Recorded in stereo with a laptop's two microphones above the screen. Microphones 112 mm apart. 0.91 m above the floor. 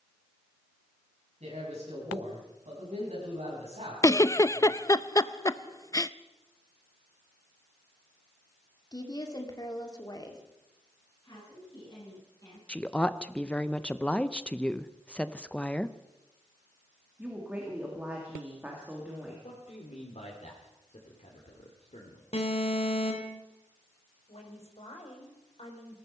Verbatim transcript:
The air was still warm, but the wind that blew out of the south. Devious and perilous way. Hasn't he any answer? She ought to be very much obliged to you, said the squire. You will greatly oblige me by so doing. What do you mean by that? Said the caterpillar sternly. When he's flying, I mean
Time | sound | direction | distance
1.4 | a man speaking | 75° right (ahead or behind) | 6 m
4.0 | a giggle | 30° left (ahead or behind) | 0.5 m
8.9 | a woman speaking | 35° left (ahead or behind) | 1.9 m
11.2 | a woman speaking | 35° left (ahead or behind) | 9.5 m
12.7 | a woman speaking | 10° left (ahead or behind) | 0.5 m
17.2 | a woman speaking | 15° right (ahead or behind) | 2 m
19.4 | a man speaking | 80° left | 2.5 m
22.3 | an alarm | 65° left (ahead or behind) | 2 m
24.3 | a woman speaking | 65° left (ahead or behind) | 4 m